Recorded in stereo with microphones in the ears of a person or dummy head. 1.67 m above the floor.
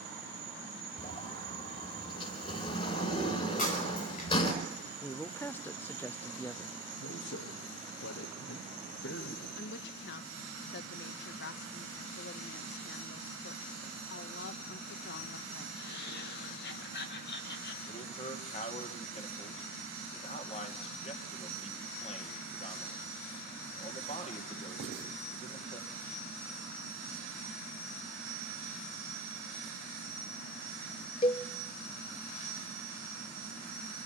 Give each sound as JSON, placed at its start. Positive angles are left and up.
{"t": 1.0, "sound": "a sliding door", "side_deg": 35, "distance_m": 4.5}
{"t": 3.6, "sound": "breaking glass", "side_deg": 35, "distance_m": 5.0}
{"t": 5.0, "sound": "a woman speaking", "side_deg": 0, "distance_m": 0.5}
{"t": 7.0, "sound": "a man speaking", "side_deg": 60, "distance_m": 1.3}
{"t": 9.6, "sound": "a woman speaking", "side_deg": 65, "distance_m": 0.6}
{"t": 15.8, "sound": "laughter", "side_deg": 55, "distance_m": 1.3}
{"t": 17.9, "sound": "a man speaking", "side_deg": 40, "distance_m": 2.0}
{"t": 24.8, "sound": "writing", "side_deg": -65, "distance_m": 7.5}
{"t": 31.2, "sound": "a cowbell", "side_deg": 35, "distance_m": 0.6}